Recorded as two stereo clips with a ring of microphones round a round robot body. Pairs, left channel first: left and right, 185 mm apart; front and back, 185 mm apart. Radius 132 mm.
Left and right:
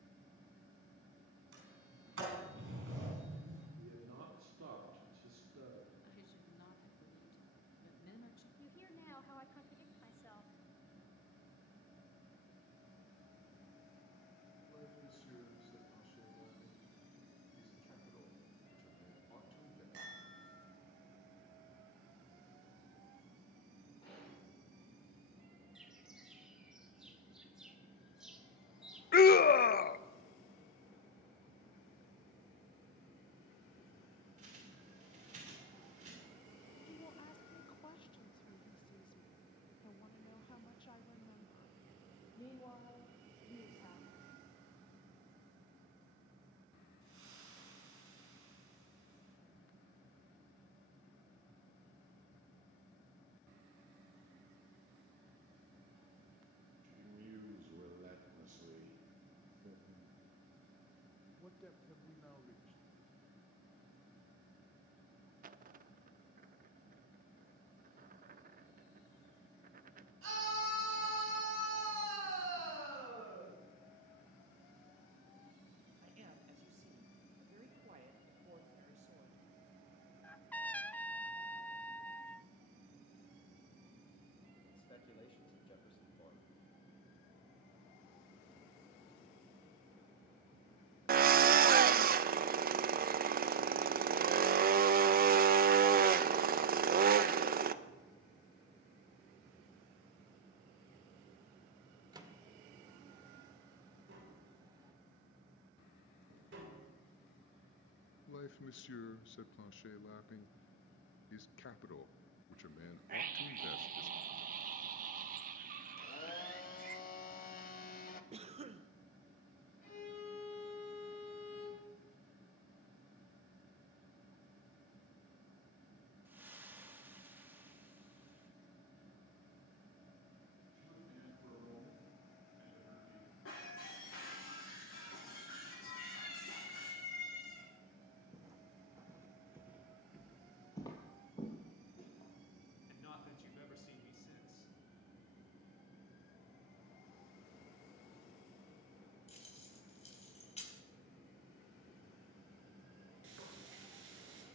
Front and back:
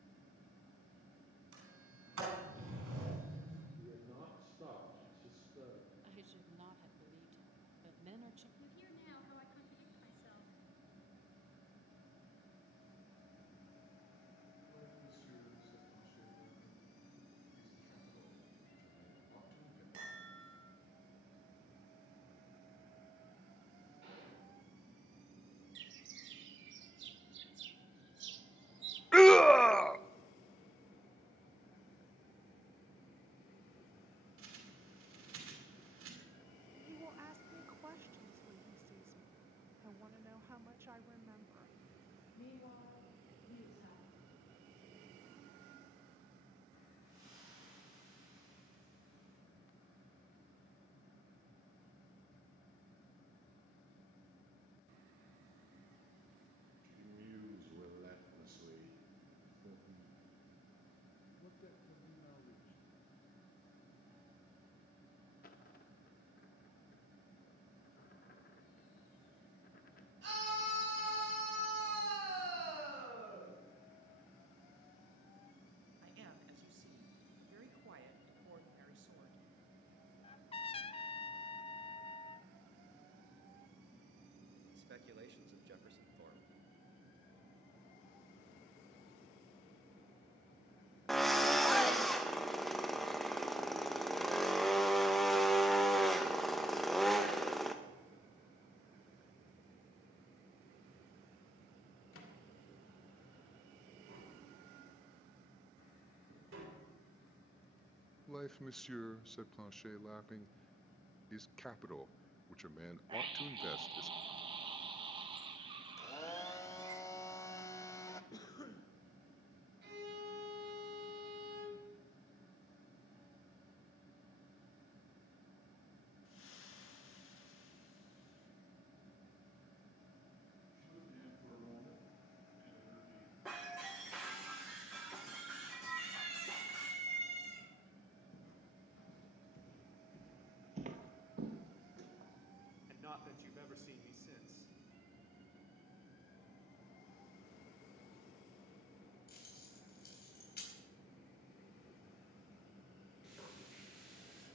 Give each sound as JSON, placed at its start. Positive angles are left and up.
{"t": 1.5, "sound": "a sliding door", "azimuth_deg": -140, "distance_m": 4.0}
{"t": 3.8, "sound": "a man speaking", "azimuth_deg": -105, "distance_m": 2.0}
{"t": 6.0, "sound": "a woman speaking", "azimuth_deg": 130, "distance_m": 1.1}
{"t": 8.6, "sound": "a woman speaking", "azimuth_deg": 15, "distance_m": 1.6}
{"t": 14.7, "sound": "a man speaking", "azimuth_deg": 30, "distance_m": 7.5}
{"t": 19.9, "sound": "a chime", "azimuth_deg": -145, "distance_m": 7.5}
{"t": 24.0, "sound": "a gunshot", "azimuth_deg": 165, "distance_m": 9.5}
{"t": 25.8, "sound": "a bird", "azimuth_deg": -175, "distance_m": 0.6}
{"t": 29.1, "sound": "a scream", "azimuth_deg": 85, "distance_m": 0.5}
{"t": 34.4, "sound": "a bird", "azimuth_deg": -155, "distance_m": 2.5}
{"t": 36.7, "sound": "a woman speaking", "azimuth_deg": 115, "distance_m": 0.5}
{"t": 42.3, "sound": "a woman speaking", "azimuth_deg": 20, "distance_m": 1.7}
{"t": 47.0, "sound": "a splash", "azimuth_deg": -100, "distance_m": 3.5}
{"t": 56.8, "sound": "a man speaking", "azimuth_deg": -140, "distance_m": 1.0}
{"t": 61.4, "sound": "a man speaking", "azimuth_deg": 5, "distance_m": 1.0}
{"t": 65.4, "sound": "a dropped coin", "azimuth_deg": -50, "distance_m": 0.6}
{"t": 70.2, "sound": "a scream", "azimuth_deg": -130, "distance_m": 7.5}
{"t": 76.0, "sound": "a man speaking", "azimuth_deg": -150, "distance_m": 0.9}
{"t": 80.2, "sound": "a trumpet", "azimuth_deg": 15, "distance_m": 0.5}
{"t": 84.7, "sound": "a man speaking", "azimuth_deg": 160, "distance_m": 1.2}
{"t": 91.1, "sound": "a drill", "azimuth_deg": -90, "distance_m": 0.7}
{"t": 102.1, "sound": "a microwave", "azimuth_deg": -20, "distance_m": 2.0}
{"t": 104.1, "sound": "tapping", "azimuth_deg": -135, "distance_m": 3.0}
{"t": 108.3, "sound": "a man speaking", "azimuth_deg": 90, "distance_m": 0.6}
{"t": 113.1, "sound": "a scream", "azimuth_deg": -120, "distance_m": 1.0}
{"t": 116.0, "sound": "a blender", "azimuth_deg": 70, "distance_m": 1.0}
{"t": 118.3, "sound": "a cough", "azimuth_deg": -60, "distance_m": 0.7}
{"t": 119.8, "sound": "a violin", "azimuth_deg": 155, "distance_m": 3.5}
{"t": 126.2, "sound": "a splash", "azimuth_deg": -10, "distance_m": 1.4}
{"t": 130.7, "sound": "a man speaking", "azimuth_deg": -125, "distance_m": 5.0}
{"t": 133.4, "sound": "breaking glass", "azimuth_deg": 95, "distance_m": 10.0}
{"t": 135.9, "sound": "a cat meowing", "azimuth_deg": 125, "distance_m": 4.5}
{"t": 138.3, "sound": "footsteps", "azimuth_deg": -15, "distance_m": 3.0}
{"t": 142.9, "sound": "a man speaking", "azimuth_deg": 105, "distance_m": 2.5}
{"t": 149.3, "sound": "keys jangling", "azimuth_deg": 35, "distance_m": 4.0}
{"t": 153.2, "sound": "frying", "azimuth_deg": -90, "distance_m": 4.5}